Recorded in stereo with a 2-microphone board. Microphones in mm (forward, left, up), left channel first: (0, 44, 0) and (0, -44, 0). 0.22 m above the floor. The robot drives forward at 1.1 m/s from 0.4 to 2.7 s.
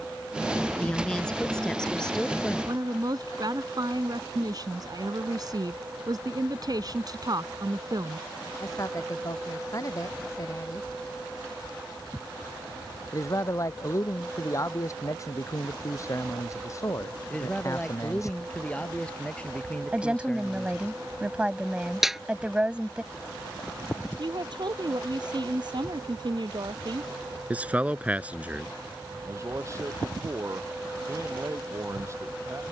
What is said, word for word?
The young man's footsteps were swift. One of the most gratifying recognitions I ever received was the invitation to talk on the film. I thought that they both made fun of it, said Ellie. It is rather like alluding to the obvious connection between the two ceremonies of the sword. It is rather like alluding to the obvious connection between the two ceremonies. A gentleman, milady, replied the man, at the rose and thick. You have told me what you see in summer, continued Dorothy. His fellow passengers. As I said before, Sam Lake warns that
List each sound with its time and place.
0.8 s a woman speaking: 10° left (ahead or behind); by 2.5 s 5° left (ahead or behind)
2.6 s a woman speaking: 50° right (ahead or behind)
8.6 s a woman speaking: 40° left (ahead or behind)
13.1 s a man speaking: 35° left (ahead or behind)
17.3 s a man speaking: 15° left (ahead or behind)
19.9 s a woman speaking: 15° right (ahead or behind)
22.0 s a snare drum: 5° right (ahead or behind)
24.2 s a woman speaking: 60° right (ahead or behind)
27.5 s a man speaking: 15° right (ahead or behind)
29.2 s a man speaking: 35° right (ahead or behind)